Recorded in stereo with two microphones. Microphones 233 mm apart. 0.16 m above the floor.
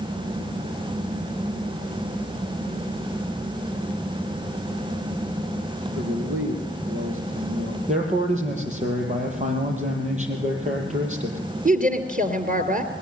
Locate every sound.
6.0 s a man speaking: 75° right (ahead or behind), 6 m
7.9 s a man speaking: 35° right (ahead or behind), 6.5 m
11.7 s a woman speaking: 40° right (ahead or behind), 3 m